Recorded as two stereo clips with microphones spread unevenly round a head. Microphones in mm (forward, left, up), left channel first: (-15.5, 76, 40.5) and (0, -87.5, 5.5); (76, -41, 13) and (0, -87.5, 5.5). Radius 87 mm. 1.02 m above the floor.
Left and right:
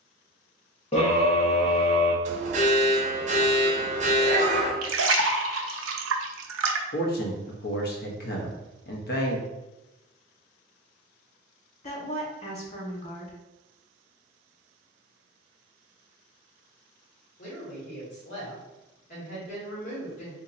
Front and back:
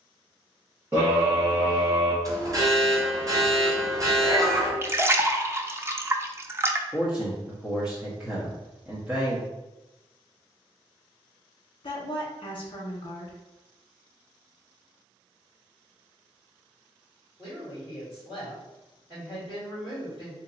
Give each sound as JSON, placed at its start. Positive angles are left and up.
{"t": 0.9, "sound": "a scream", "azimuth_deg": 150, "distance_m": 1.2}
{"t": 2.2, "sound": "an alarm", "azimuth_deg": -110, "distance_m": 1.2}
{"t": 4.8, "sound": "a splash", "azimuth_deg": -85, "distance_m": 0.5}
{"t": 6.9, "sound": "a man speaking", "azimuth_deg": 125, "distance_m": 0.9}
{"t": 11.8, "sound": "a woman speaking", "azimuth_deg": 40, "distance_m": 1.2}
{"t": 17.4, "sound": "a woman speaking", "azimuth_deg": 140, "distance_m": 2.0}